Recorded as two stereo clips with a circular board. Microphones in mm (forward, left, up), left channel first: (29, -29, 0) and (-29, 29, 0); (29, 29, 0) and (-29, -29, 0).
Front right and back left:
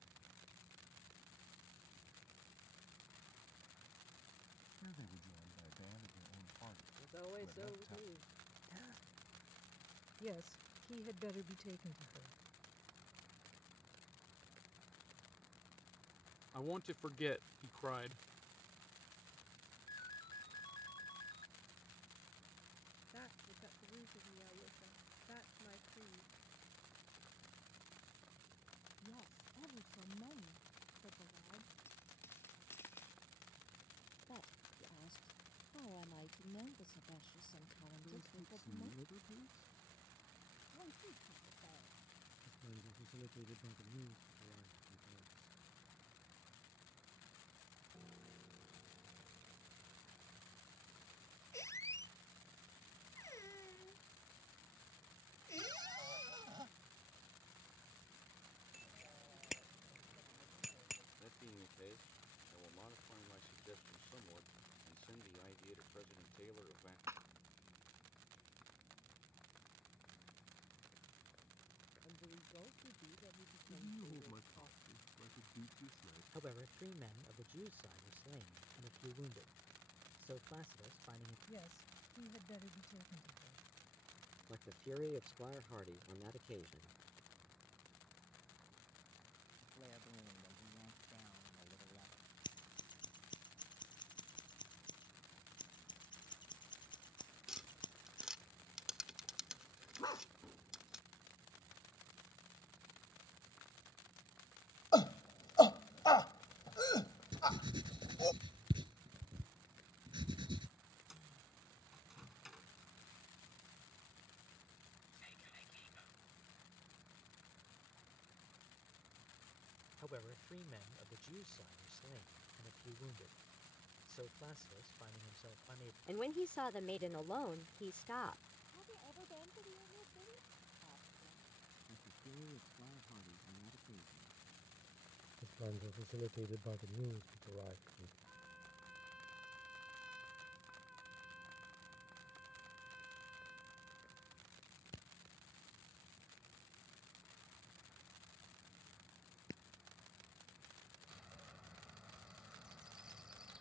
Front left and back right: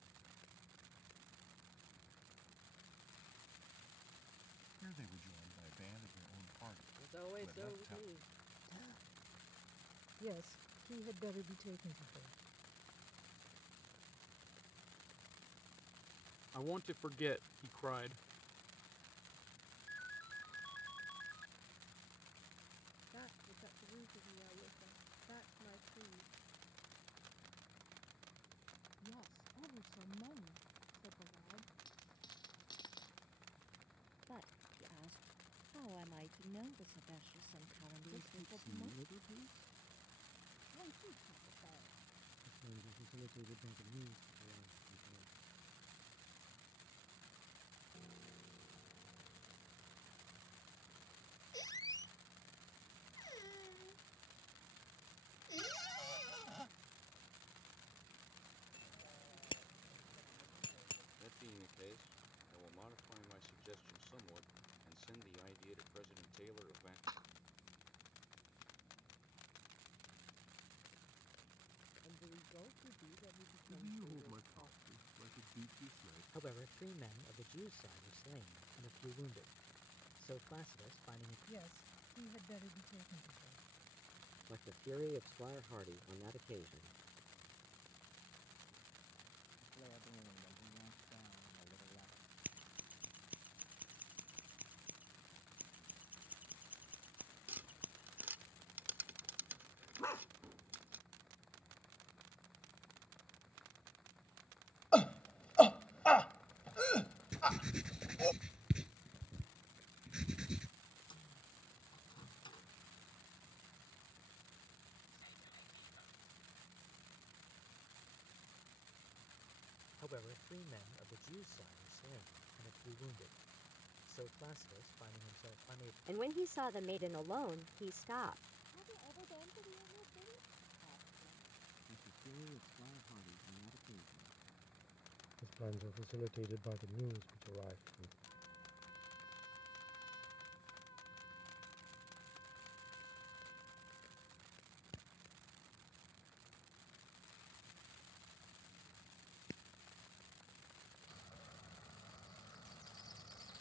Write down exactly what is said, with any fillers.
Here they were joined by a band of their own party. That's always so with me. Yes, he had better be taken to her. I want to forget, he cried. That is at the root of me, Alyssa. That's my creed. Yes, ever so many, said the lad. But, he asked, how am I to know the Sebastian some calendars of the month? Please? How is this, Mister Farrell? This is a little bit better than me. That being the case, I will modify my suggestion somewhat and send the idea to President Taylor of Vatican. And the result would be that we become... You hold my coffee like a deepest night. However, three men of the Jews' side were slain, and a few wounded. So Placidus, finding it... Yes, he had better be taken to her. Like the fury of Squire Hardy on that occasion. The flare bloomed and he yanked down on a little lever. However, three men of the Jews' side were slain, and a few wounded. So Placidus, finding himself unable... And when he saw the maiden alone, he stopped. Have you ever been to the Emerald City? asked him. Like the fury of Squire Hardy on that occasion. His plans were facilitated by the news which arrived from...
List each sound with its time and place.
4.8 s a man speaking: 40° right
7.0 s a woman speaking: 25° right
8.7 s a gasp: 70° left
10.2 s a woman speaking: 140° right
16.5 s a man speaking: 20° left
19.9 s a ringtone: 25° right
23.1 s a woman speaking: 10° left
29.0 s a woman speaking: 10° left
31.9 s a dropped coin: 15° left
34.3 s a woman speaking: 65° right
38.0 s a man speaking: straight ahead
40.7 s a woman speaking: straight ahead
42.5 s a man speaking: 130° right
47.9 s a piano: 60° left
51.5 s a squeak: 5° left
55.6 s a cupboard door: 135° left
58.7 s a bicycle bell: 50° left
61.2 s a man speaking: 30° right
67.1 s a clap: 170° right
72.0 s a woman speaking: 10° left
73.7 s a man speaking: 80° right
76.3 s a man speaking: 100° left
81.5 s a woman speaking: 5° right
84.5 s a man speaking: 155° right
89.6 s a man speaking: 45° left
92.4 s scissors: 65° right
97.5 s tapping: 150° right
100.0 s a dog barking: 10° right
104.9 s a shout: 30° right
107.3 s writing: 145° left
111.1 s a microwave: 50° left
115.1 s whispering: 30° left
120.0 s a man speaking: 30° left
126.1 s a woman speaking: 105° right
128.7 s a woman speaking: 25° left
131.9 s a man speaking: straight ahead
135.4 s a man speaking: 105° left
138.3 s a trumpet: 55° left
144.9 s tapping: straight ahead
151.1 s a bird: 55° left